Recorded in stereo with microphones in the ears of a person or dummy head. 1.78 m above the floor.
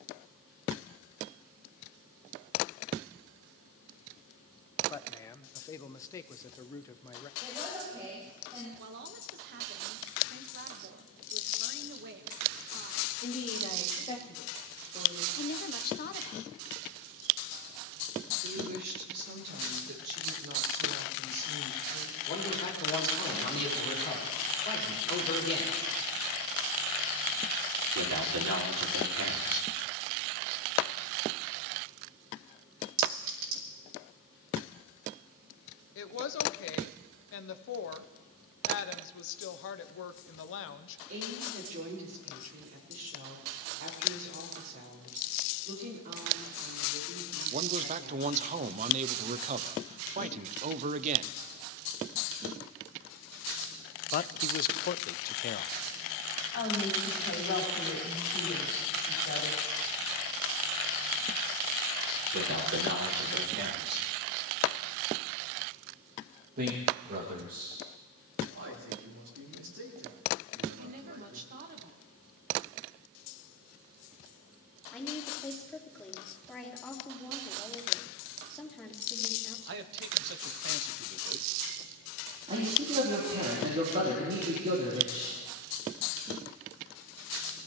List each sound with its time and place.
4.9 s a man speaking: 20° left (ahead or behind), 0.6 m
7.4 s a woman speaking: 20° right (ahead or behind), 9.5 m
8.8 s a woman speaking: 55° right (ahead or behind), 1.6 m
13.2 s a woman speaking: 35° left (ahead or behind), 3.5 m
15.3 s a woman speaking: 55° left (ahead or behind), 1.2 m
18.4 s a woman speaking: 60° right (ahead or behind), 6 m
22.3 s a man speaking: 30° left (ahead or behind), 5.5 m
27.9 s a man speaking: 85° right, 4.5 m
33.0 s a clink: 75° right (ahead or behind), 5 m
36.0 s a woman speaking: 70° left (ahead or behind), 1.0 m
41.1 s a woman speaking: 45° right (ahead or behind), 6 m
47.5 s a man speaking: 35° right (ahead or behind), 0.7 m
54.1 s a man speaking: 50° left (ahead or behind), 0.5 m
56.5 s a woman speaking: 55° left (ahead or behind), 5 m
62.3 s a man speaking: 65° right (ahead or behind), 6.5 m
66.6 s a man speaking: 45° right (ahead or behind), 2.5 m
68.5 s a man speaking: 65° right (ahead or behind), 10 m
70.8 s a woman speaking: 45° right (ahead or behind), 1.9 m
74.9 s a woman speaking: 15° left (ahead or behind), 3 m
79.7 s a man speaking: 60° right (ahead or behind), 1.1 m
82.5 s a man speaking: 35° right (ahead or behind), 4 m